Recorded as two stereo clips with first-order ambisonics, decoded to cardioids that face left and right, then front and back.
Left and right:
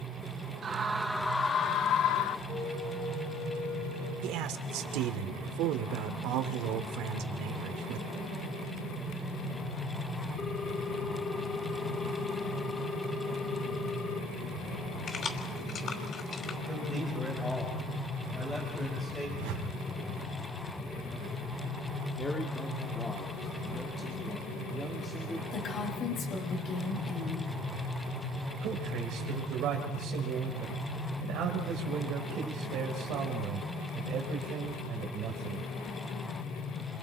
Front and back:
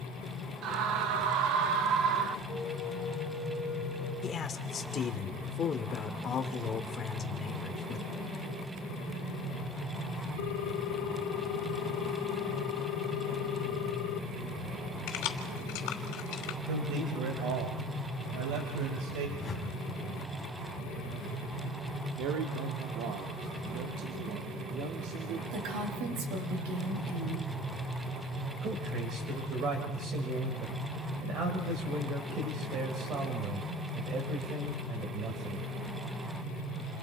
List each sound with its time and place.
0.6 s a scream: 145° right, 1.6 m; by 2.4 s 125° left, 2 m
2.5 s a flute: 75° left, 3 m
4.2 s a man speaking: 65° right, 1.9 m
10.4 s a ringtone: 15° left, 0.6 m
15.1 s keys jangling: 25° left, 3 m
16.7 s a man speaking: straight behind, 4 m
19.4 s a whoosh: 80° right, 3.5 m
22.2 s a man speaking: 170° left, 2 m
25.5 s a woman speaking: 155° left, 6.5 m
28.6 s a man speaking: 130° right, 4 m